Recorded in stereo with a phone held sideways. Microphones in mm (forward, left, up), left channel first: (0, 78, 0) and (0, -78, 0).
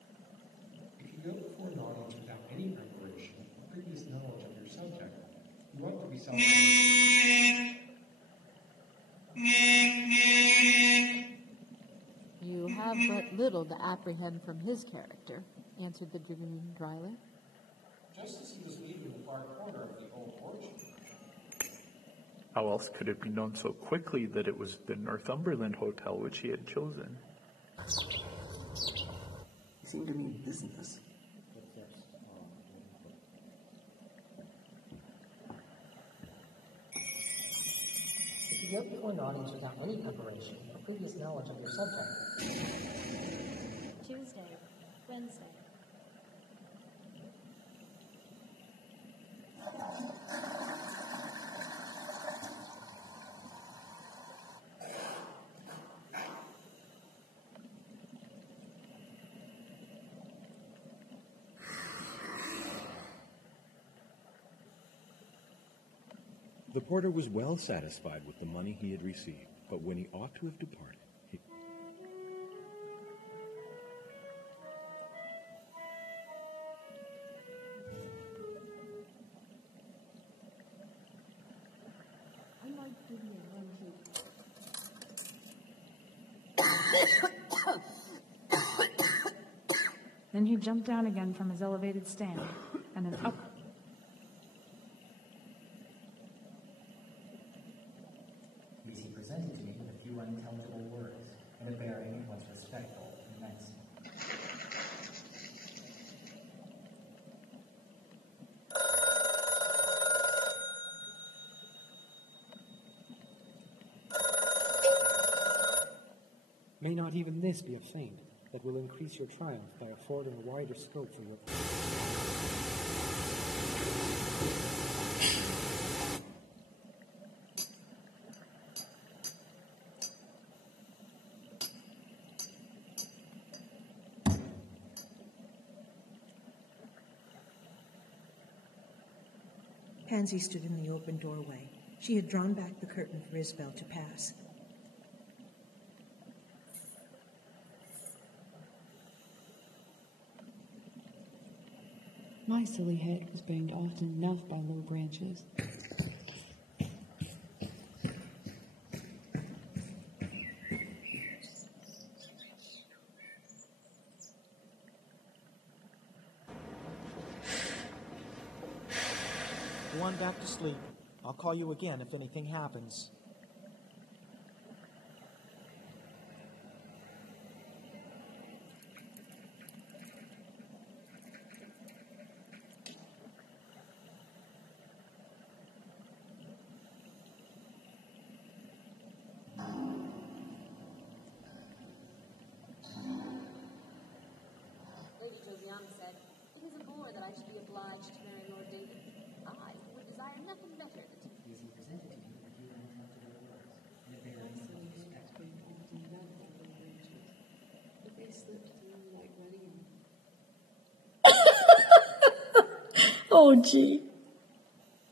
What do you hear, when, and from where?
1.0 s a man speaking: 85° right, 9 m
6.3 s a car horn: 50° left (ahead or behind), 7 m
12.4 s a woman speaking: 25° left (ahead or behind), 0.8 m
18.1 s a man speaking: 40° right (ahead or behind), 8 m
20.8 s a bicycle bell: 10° right (ahead or behind), 3 m
22.6 s a man speaking: 15° right (ahead or behind), 0.9 m
27.8 s a bird: 30° right (ahead or behind), 1.3 m
29.8 s a woman speaking: 25° right (ahead or behind), 2.5 m
31.5 s footsteps: 55° left (ahead or behind), 5 m; by 37.8 s 5° left (ahead or behind), 4.5 m
36.9 s a chime: 15° right (ahead or behind), 3.5 m
38.5 s a man speaking: 30° right (ahead or behind), 6 m
41.7 s an explosion: 75° right (ahead or behind), 2.5 m
44.0 s a woman speaking: 35° right (ahead or behind), 1.8 m
49.6 s a toilet flushing: 25° right (ahead or behind), 1.2 m
54.8 s writing: 75° right (ahead or behind), 6.5 m
61.6 s a hiss: 15° right (ahead or behind), 6.5 m
66.7 s a man speaking: 60° left (ahead or behind), 0.7 m
71.5 s a flute: 50° right (ahead or behind), 7 m
77.9 s an explosion: 50° right (ahead or behind), 5.5 m
82.6 s a woman speaking: 30° right (ahead or behind), 1.7 m
84.0 s a dropped coin: 25° right (ahead or behind), 1.0 m
86.6 s a cough: 25° left (ahead or behind), 1.3 m
90.3 s a woman speaking: 5° right (ahead or behind), 1.7 m
92.3 s a cough: 15° left (ahead or behind), 2 m
98.8 s a man speaking: 15° right (ahead or behind), 9 m
104.0 s crumpling: 75° left (ahead or behind), 7.5 m
108.7 s a phone ringing: 30° left (ahead or behind), 1.6 m
114.8 s a cowbell: 45° right (ahead or behind), 1.4 m
116.8 s a man speaking: 50° right (ahead or behind), 1.2 m
121.5 s ticking: 5° right (ahead or behind), 1.7 m
125.2 s a cough: 65° right (ahead or behind), 5.5 m
127.6 s a clink: 40° right (ahead or behind), 2.0 m
134.2 s a thud: 30° right (ahead or behind), 1.8 m
140.1 s a woman speaking: 75° left (ahead or behind), 1.2 m
146.7 s keys jangling: 70° left (ahead or behind), 3.5 m
152.5 s a woman speaking: 50° right (ahead or behind), 1.2 m
155.6 s running footsteps: 5° left (ahead or behind), 1.3 m; by 161.2 s 80° left, 6 m
160.3 s a bird: 25° right (ahead or behind), 1.0 m
166.5 s breathing: 5° right (ahead or behind), 1.5 m
169.9 s a man speaking: 35° left (ahead or behind), 0.7 m
175.6 s a microwave: 80° right, 6 m
178.7 s a rattle: 75° right (ahead or behind), 0.8 m
182.9 s a snare drum: 70° right (ahead or behind), 5.5 m
189.5 s dripping: 25° right (ahead or behind), 5.5 m
195.2 s a woman speaking: 25° left (ahead or behind), 3 m
201.4 s a man speaking: 75° left (ahead or behind), 9 m
204.4 s a woman speaking: 80° right, 4 m
211.2 s a giggle: 35° right (ahead or behind), 0.7 m